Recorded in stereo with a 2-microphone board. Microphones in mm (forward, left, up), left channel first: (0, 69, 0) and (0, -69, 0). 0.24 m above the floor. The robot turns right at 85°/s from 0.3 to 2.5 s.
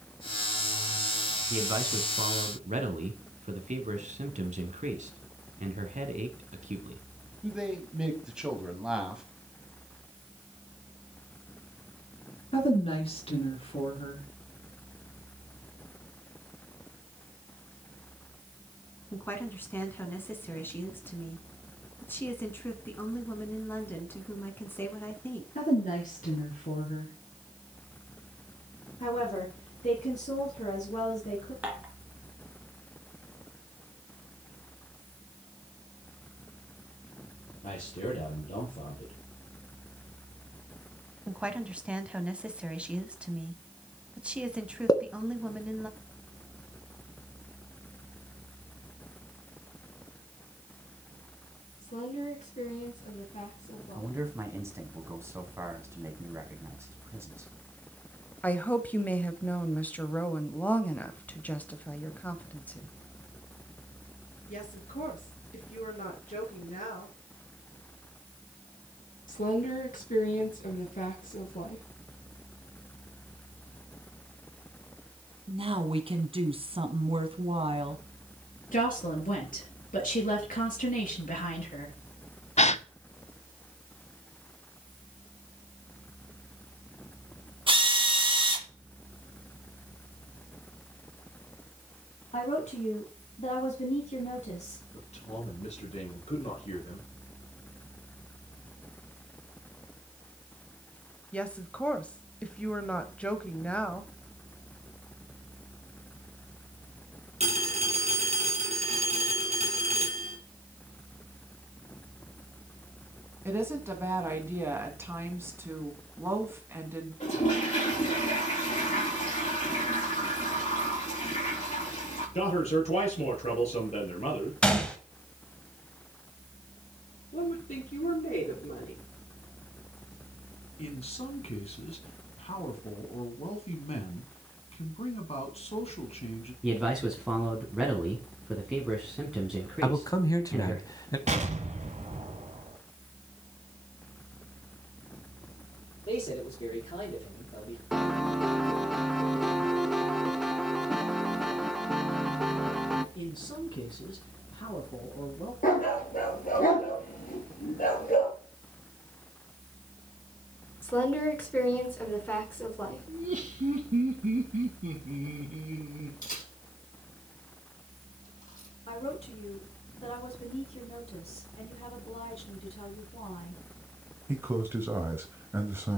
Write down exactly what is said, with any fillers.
The advice was followed readily, for the feverish symptoms increased, and her head ached acutely. Do they make the children laugh? Have a nice dinner for her. I can quite understand how necessary she is to me. But she is in truth the only woman in London to whom I can say what I think. Have a nice dinner for her. However, they consoled her as well as they could. I stared at him, dumbfounded. I can quite understand how necessary she is to me. But she is in truth the only woman in London. Slender experience of the facts of life. I wonder if my instinct will go so far as to make me recognize his presence. I hope you may have known Mister Rowan long enough to justify your confidence in. Yes, of course, if you are not joking now. Slender experience of the facts of life. Now we can do something worthwhile. Jocelyn went, but she left consternation behind her. I wrote to you that I was beneath your notice. But Tom and Mister Damon could not hear them. Yes, of course, if you are not joking now. It isn't a bad idea at times to loaf and in daughters are twice more troublesome than their mothers. One would think you were made of money. In some cases, powerful or wealthy men can bring about social change. The advice was followed readily, for the feverish symptoms increased. I will come here tonight. They said it was very kind of him, Bubby. In some cases, powerful or wealthy. Slender experience of the facts of life. I wrote to you that I was beneath your notice, and you have obliged me to tell you why. He closed his eyes, and the sun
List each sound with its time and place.
1.5 s a man speaking: 170° right, 1.9 m; by 7.0 s 85° right, 1.9 m
7.4 s a man speaking: 5° right (ahead or behind), 1.8 m
12.5 s a woman speaking: 45° left (ahead or behind), 3 m
19.1 s a woman speaking: 15° left (ahead or behind), 2.0 m
25.6 s a woman speaking: 65° left (ahead or behind), 3 m
29.0 s a woman speaking: 55° left (ahead or behind), 4 m
31.6 s dishes clattering: 10° right (ahead or behind), 2.5 m
37.6 s a man speaking: 70° left (ahead or behind), 5.5 m
41.3 s a woman speaking: 10° right (ahead or behind), 1.2 m
44.9 s a pop: 30° left (ahead or behind), 0.8 m
51.8 s a woman speaking: 65° left (ahead or behind), 3 m
54.0 s a man speaking: 20° right (ahead or behind), 2 m
58.4 s a woman speaking: 10° left (ahead or behind), 0.9 m
64.5 s a woman speaking: 70° left (ahead or behind), 4 m
69.3 s a woman speaking: 70° left (ahead or behind), 4 m
75.5 s a woman speaking: 45° right (ahead or behind), 1.7 m
78.7 s a woman speaking: 75° left (ahead or behind), 5.5 m
82.6 s a gasp: 55° left (ahead or behind), 0.6 m
87.7 s a drill: 40° right (ahead or behind), 1.3 m
92.3 s a woman speaking: 55° left (ahead or behind), 2 m
94.9 s a man speaking: 55° left (ahead or behind), 4.5 m
101.3 s a woman speaking: 10° left (ahead or behind), 1.0 m
107.4 s a phone ringing: 50° right (ahead or behind), 3 m
113.5 s a woman speaking: 20° right (ahead or behind), 2.5 m
117.2 s a toilet flushing: 55° left (ahead or behind), 7 m
122.3 s a man speaking: 55° left (ahead or behind), 4.5 m
124.6 s a gunshot: 5° left (ahead or behind), 1.5 m
127.3 s a woman speaking: 70° left (ahead or behind), 7.5 m
130.8 s a man speaking: 50° left (ahead or behind), 2 m
136.6 s a man speaking: 5° right (ahead or behind), 2 m
139.8 s a man speaking: 25° left (ahead or behind), 1.2 m
141.3 s an explosion: 60° right (ahead or behind), 1.4 m
146.1 s a man speaking: 45° left (ahead or behind), 6 m
147.9 s a piano: centre (ahead or behind), 0.7 m
153.2 s a man speaking: 35° left (ahead or behind), 2.5 m
155.6 s a dog barking: 75° left (ahead or behind), 2 m
160.8 s a woman speaking: 15° left (ahead or behind), 3.5 m
163.1 s laughter: 65° right (ahead or behind), 3 m
166.2 s a camera shutter: 80° left, 7.5 m
168.9 s a woman speaking: 45° left (ahead or behind), 4 m
174.3 s a man speaking: 15° right (ahead or behind), 1.2 m